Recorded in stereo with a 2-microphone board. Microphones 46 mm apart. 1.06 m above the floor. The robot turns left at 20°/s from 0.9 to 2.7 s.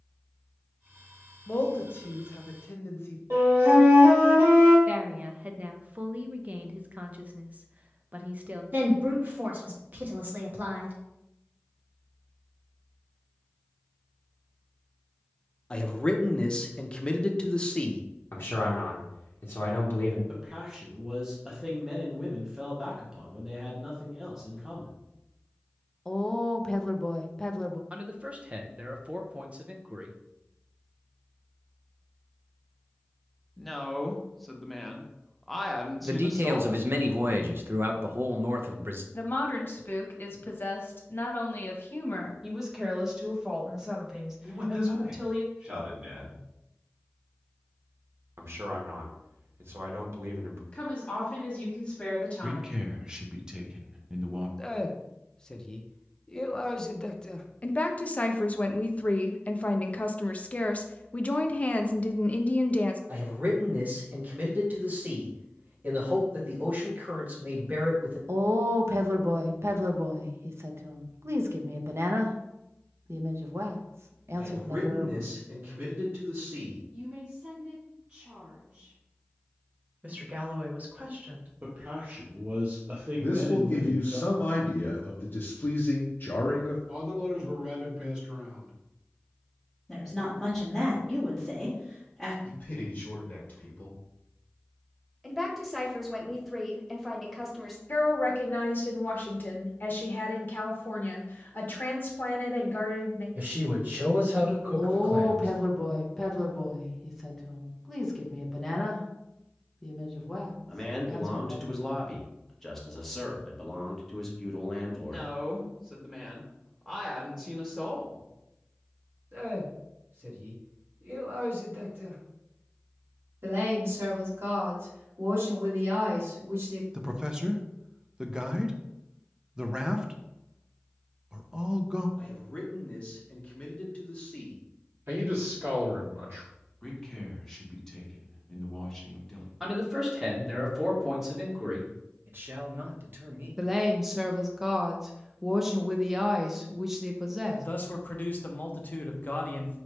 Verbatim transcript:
Multitudes have a tendency. Faria had now fully regained his consciousness, but he still. Then brute force was pitilessly applied. I have written this and committed it to the sea. I'm sure I'm not, and so I don't believe it. But passion was a thing men and women fell back upon when they had nothing else in common. Oh, peddler boy, peddler boy. Under the first head, there are four points of inquiry. No, said the man. I haven't seen a soul. The details of his many voyages throughout the whole north of Brazil. The modern spook is possessed not only of humor. He was careless to a fault in some things. He went this way, shouted Ned. I'm sure I'm not, and so I don't believe in a... Come as often as you can spare the time. Great care should be taken in the water. Uh, said he. You are the doctor. And back to Cypher's went we three, and finding customers scarce, we joined hands and did an Indian dance. I have written this and committed it to the sea, in the hope that the ocean currents may bear it with it. Oh, peddler boy, peddler boy, he said to him, please give me a banana. The image of wax answered I have never written a this and committed it to the sea. You may send it charge. Mister Galloway was questioned. But passion was a thing. This will give you some idea of the displeasing jarring of... Other letters were read and passed around. There's not much in that, you would say. After he pitied short-necked people. And back to Cypher's went we three, and finding customers. Carol recognized in Washington, as she had in California, a transplanted and garden. If she would show us how to cook oh, the clams. Oh, peddler boy, peddler boy, he said to him, please give me a banana. The image of wax. A man belonged to his lobby, just as a serf had belonged to his feudal landlord. No, said the man. I haven't seen a soul. Uh, said he. You are the doctor. The lame serve as gods, watching with the eyes which they... The professor, the guide, the raft are all gone. I have written this and committed it to the sea. I need a scholar in much. Great care should be taken in the washing of delicacies. Under the first head, there are four points of inquiry. It shall not deter me. The lame serve as gods, watching with the eyes which they possess. Thus were produced a multitude of gaudy and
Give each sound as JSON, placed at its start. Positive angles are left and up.
{"t": 1.5, "sound": "a woman speaking", "side_deg": 45, "distance_m": 0.8}
{"t": 3.3, "sound": "a flute", "side_deg": -85, "distance_m": 1.8}
{"t": 4.9, "sound": "a woman speaking", "side_deg": -35, "distance_m": 0.6}
{"t": 8.7, "sound": "a woman speaking", "side_deg": -40, "distance_m": 1.3}
{"t": 15.7, "sound": "a man speaking", "side_deg": 20, "distance_m": 0.6}
{"t": 18.3, "sound": "a man speaking", "side_deg": 55, "distance_m": 1.0}
{"t": 20.3, "sound": "a man speaking", "side_deg": -10, "distance_m": 1.0}
{"t": 26.1, "sound": "a woman speaking", "side_deg": 15, "distance_m": 0.5}
{"t": 27.9, "sound": "a man speaking", "side_deg": -30, "distance_m": 0.6}
{"t": 33.6, "sound": "a man speaking", "side_deg": 0, "distance_m": 0.8}
{"t": 36.0, "sound": "a man speaking", "side_deg": -60, "distance_m": 0.7}
{"t": 39.1, "sound": "a woman speaking", "side_deg": 55, "distance_m": 0.9}
{"t": 42.4, "sound": "a woman speaking", "side_deg": -10, "distance_m": 1.3}
{"t": 44.4, "sound": "a man speaking", "side_deg": -20, "distance_m": 2.0}
{"t": 48.4, "sound": "a man speaking", "side_deg": -70, "distance_m": 1.2}
{"t": 50.7, "sound": "a woman speaking", "side_deg": 25, "distance_m": 1.7}
{"t": 52.4, "sound": "a man speaking", "side_deg": -15, "distance_m": 0.8}
{"t": 54.6, "sound": "a man speaking", "side_deg": 15, "distance_m": 0.6}
{"t": 57.6, "sound": "a woman speaking", "side_deg": 35, "distance_m": 0.5}
{"t": 63.1, "sound": "a man speaking", "side_deg": -40, "distance_m": 1.5}
{"t": 68.3, "sound": "a woman speaking", "side_deg": -80, "distance_m": 0.7}
{"t": 74.4, "sound": "a man speaking", "side_deg": -60, "distance_m": 2.5}
{"t": 76.9, "sound": "a woman speaking", "side_deg": -15, "distance_m": 2.5}
{"t": 80.0, "sound": "a woman speaking", "side_deg": -40, "distance_m": 1.2}
{"t": 81.6, "sound": "a man speaking", "side_deg": -35, "distance_m": 0.9}
{"t": 83.2, "sound": "a man speaking", "side_deg": 55, "distance_m": 0.7}
{"t": 86.9, "sound": "a man speaking", "side_deg": -25, "distance_m": 2.5}
{"t": 89.9, "sound": "a woman speaking", "side_deg": -5, "distance_m": 1.5}
{"t": 92.4, "sound": "a man speaking", "side_deg": 40, "distance_m": 1.6}
{"t": 95.2, "sound": "a woman speaking", "side_deg": -5, "distance_m": 1.3}
{"t": 97.9, "sound": "a woman speaking", "side_deg": 50, "distance_m": 1.4}
{"t": 103.3, "sound": "a man speaking", "side_deg": -40, "distance_m": 1.7}
{"t": 104.8, "sound": "a woman speaking", "side_deg": 0, "distance_m": 1.0}
{"t": 110.7, "sound": "a man speaking", "side_deg": 10, "distance_m": 1.3}
{"t": 115.0, "sound": "a man speaking", "side_deg": 0, "distance_m": 1.1}
{"t": 119.3, "sound": "a man speaking", "side_deg": -50, "distance_m": 1.9}
{"t": 123.4, "sound": "a woman speaking", "side_deg": -70, "distance_m": 1.7}
{"t": 126.9, "sound": "a man speaking", "side_deg": -15, "distance_m": 0.6}
{"t": 132.2, "sound": "a man speaking", "side_deg": 30, "distance_m": 1.4}
{"t": 135.1, "sound": "a man speaking", "side_deg": -60, "distance_m": 2.5}
{"t": 136.8, "sound": "a man speaking", "side_deg": 10, "distance_m": 1.4}
{"t": 139.6, "sound": "a man speaking", "side_deg": -5, "distance_m": 1.6}
{"t": 142.3, "sound": "a man speaking", "side_deg": -55, "distance_m": 1.0}
{"t": 143.6, "sound": "a woman speaking", "side_deg": -5, "distance_m": 0.5}
{"t": 147.5, "sound": "a man speaking", "side_deg": 40, "distance_m": 0.8}